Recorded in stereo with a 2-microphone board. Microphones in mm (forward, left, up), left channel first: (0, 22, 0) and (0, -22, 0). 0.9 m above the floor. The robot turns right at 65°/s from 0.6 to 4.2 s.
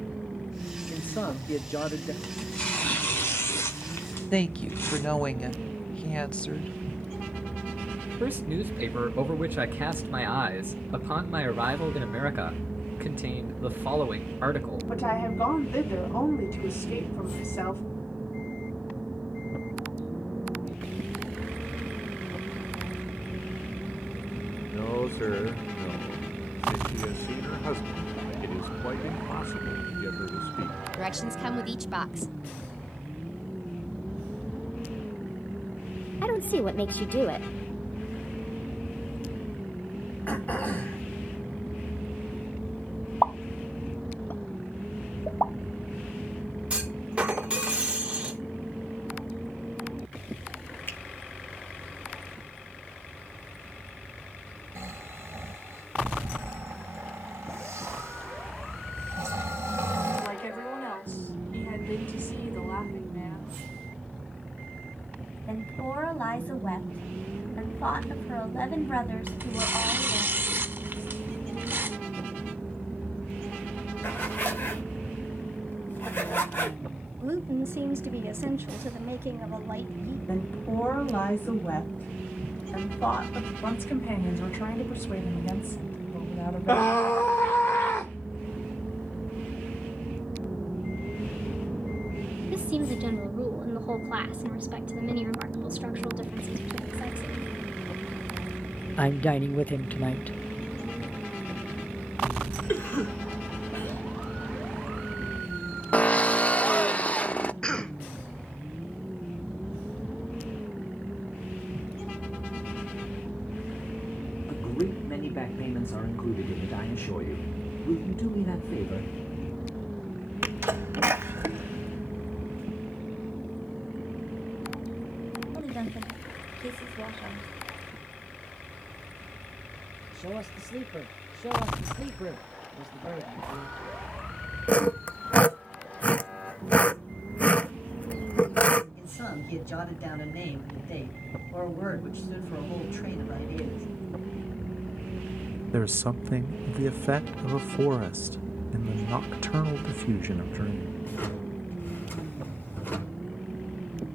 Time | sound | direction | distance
0.9 | a man speaking | 35° left | 1.3 m
2.2 | tearing paper | 5° right | 3.5 m
4.3 | a woman speaking | 25° left (ahead or behind) | 0.6 m
8.2 | a man speaking | 40° right (ahead or behind) | 1.1 m
14.9 | a woman speaking | 65° left (ahead or behind) | 9 m
24.7 | a man speaking | 65° left (ahead or behind) | 0.7 m
31.0 | a woman speaking | 10° right (ahead or behind) | 0.6 m
36.2 | a woman speaking | 40° left (ahead or behind) | 0.7 m
40.3 | throat clearing | 40° left (ahead or behind) | 6 m
43.2 | a pop | 45° left (ahead or behind) | 0.6 m
46.7 | a clunk | 25° right (ahead or behind) | 3 m
50.9 | a finger snap | 55° left (ahead or behind) | 1.9 m
54.8 | snoring | 80° right | 1.7 m
60.2 | a woman speaking | 40° left (ahead or behind) | 6.5 m
65.5 | a woman speaking | 40° left (ahead or behind) | 6.5 m
69.3 | tearing paper | 50° right (ahead or behind) | 1.5 m
74.0 | a zipper | 50° left (ahead or behind) | 5.5 m
77.2 | a woman speaking | 65° right (ahead or behind) | 1.7 m
80.3 | a woman speaking | 45° left (ahead or behind) | 4.5 m
83.6 | a woman speaking | 55° left (ahead or behind) | 5 m
86.7 | a scream | 60° left (ahead or behind) | 2.5 m
92.5 | a woman speaking | 30° right (ahead or behind) | 3 m
99.0 | a man speaking | 35° left (ahead or behind) | 0.5 m
102.7 | a cough | 50° left (ahead or behind) | 9 m
105.9 | a drill | 35° left (ahead or behind) | 0.7 m
107.6 | a cough | 20° left (ahead or behind) | 1.0 m
114.5 | a man speaking | 60° left (ahead or behind) | 1.5 m
120.4 | a sneeze | 60° right (ahead or behind) | 1.2 m
125.5 | a woman speaking | 15° left (ahead or behind) | 3.5 m
130.1 | a man speaking | 5° right (ahead or behind) | 1.2 m
134.7 | sawing | 35° left (ahead or behind) | 0.6 m
138.9 | a man speaking | 65° left (ahead or behind) | 5.5 m
145.7 | a man speaking | 55° right (ahead or behind) | 0.5 m
151.0 | a drawer | 45° left (ahead or behind) | 8 m